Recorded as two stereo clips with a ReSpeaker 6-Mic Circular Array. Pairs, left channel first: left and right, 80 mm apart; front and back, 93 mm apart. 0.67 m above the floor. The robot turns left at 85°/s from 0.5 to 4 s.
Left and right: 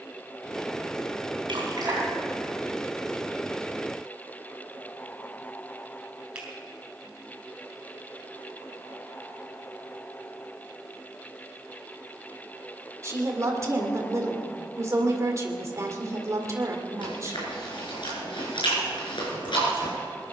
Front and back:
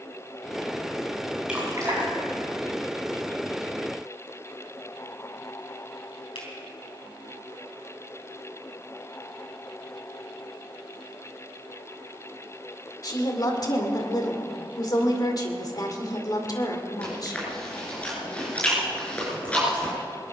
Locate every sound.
1.5 s dripping: 100° right, 4 m; by 3.2 s 115° left, 4 m
6.3 s a finger snap: 15° right, 4 m
13.0 s a woman speaking: 40° right, 2.5 m
17.0 s chewing: 75° left, 4.5 m